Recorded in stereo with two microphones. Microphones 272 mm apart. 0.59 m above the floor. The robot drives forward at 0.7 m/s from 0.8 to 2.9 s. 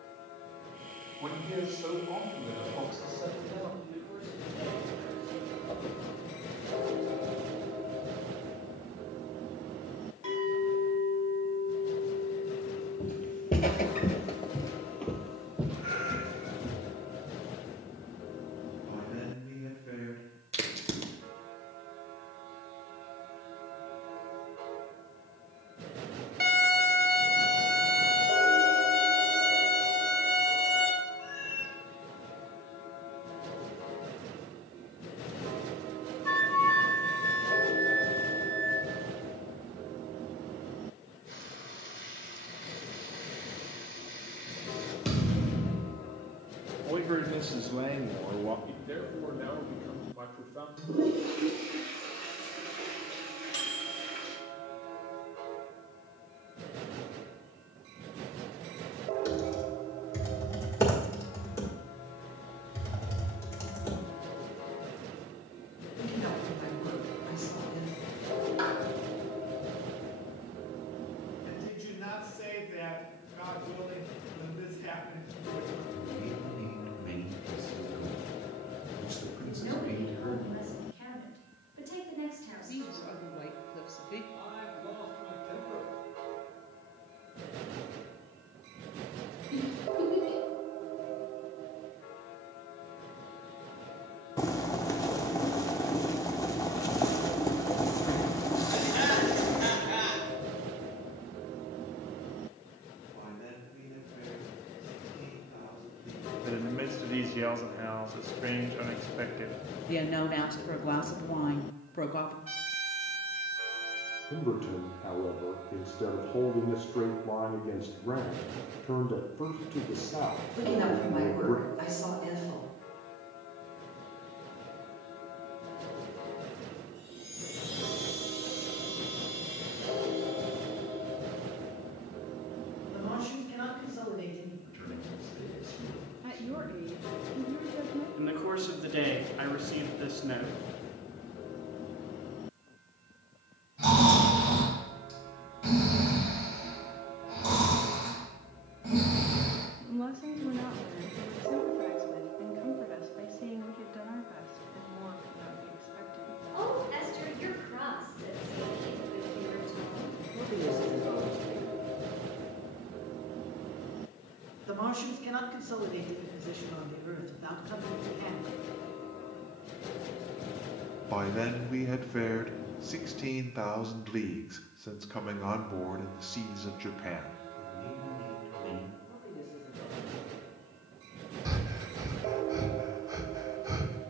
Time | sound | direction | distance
1.2 | a man speaking | 10° right (ahead or behind) | 3.5 m
3.8 | a man speaking | 20° right (ahead or behind) | 3.5 m
5.7 | a whoosh | 20° left (ahead or behind) | 1.0 m
10.2 | a clink | 65° left (ahead or behind) | 3.5 m
13.0 | footsteps | 30° left (ahead or behind) | 1.1 m
15.8 | a cat meowing | 55° left (ahead or behind) | 1.8 m
18.9 | a man speaking | 30° left (ahead or behind) | 3 m
20.5 | a crack | 20° right (ahead or behind) | 0.9 m
26.4 | a violin | 35° right (ahead or behind) | 0.9 m
31.2 | a cat meowing | 10° left (ahead or behind) | 1.4 m
36.2 | a flute | 10° left (ahead or behind) | 0.7 m
41.3 | frying | 40° left (ahead or behind) | 1.2 m
45.0 | a thud | centre (ahead or behind) | 2.5 m
46.9 | a man speaking | 20° right (ahead or behind) | 0.6 m
48.7 | a man speaking | 10° right (ahead or behind) | 2.0 m
50.8 | a toilet flushing | 45° right (ahead or behind) | 3.5 m
53.5 | a microwave | 15° left (ahead or behind) | 1.2 m
59.2 | typing on a keyboard | 10° left (ahead or behind) | 1.6 m
66.0 | a woman speaking | 60° left (ahead or behind) | 2.5 m
68.6 | a clap | 20° right (ahead or behind) | 2.5 m
71.4 | a woman speaking | 25° left (ahead or behind) | 4 m
75.9 | a man speaking | 65° left (ahead or behind) | 2 m
79.3 | a woman speaking | 70° right (ahead or behind) | 3.5 m
82.7 | a woman speaking | 35° left (ahead or behind) | 0.9 m
84.3 | a man speaking | 5° right (ahead or behind) | 2.5 m
89.5 | a giggle | 30° right (ahead or behind) | 4 m
94.4 | boiling | 10° left (ahead or behind) | 0.5 m
98.7 | laughter | 55° left (ahead or behind) | 3 m
103.1 | a man speaking | 30° left (ahead or behind) | 3.5 m
106.4 | a man speaking | 10° right (ahead or behind) | 0.6 m
109.9 | a woman speaking | 30° left (ahead or behind) | 0.7 m
112.5 | a trumpet | 25° right (ahead or behind) | 1.7 m
114.3 | a man speaking | 20° left (ahead or behind) | 0.9 m
120.6 | a woman speaking | 60° right (ahead or behind) | 3.5 m
126.9 | a chime | 15° right (ahead or behind) | 3.5 m
132.9 | a man speaking | 45° left (ahead or behind) | 3.5 m
134.7 | a man speaking | 65° right (ahead or behind) | 3.5 m
136.2 | a woman speaking | 20° right (ahead or behind) | 0.6 m
138.2 | a man speaking | 55° right (ahead or behind) | 0.9 m
143.8 | snoring | 40° right (ahead or behind) | 4 m
149.8 | a woman speaking | 5° right (ahead or behind) | 0.8 m
156.5 | a woman speaking | 30° right (ahead or behind) | 2 m
160.3 | a man speaking | 35° right (ahead or behind) | 1.6 m
164.7 | a man speaking | 60° right (ahead or behind) | 1.2 m
171.1 | a man speaking | centre (ahead or behind) | 0.7 m
177.6 | a man speaking | 25° left (ahead or behind) | 1.8 m
179.1 | a man speaking | 10° left (ahead or behind) | 3 m
181.4 | breathing | 10° right (ahead or behind) | 0.5 m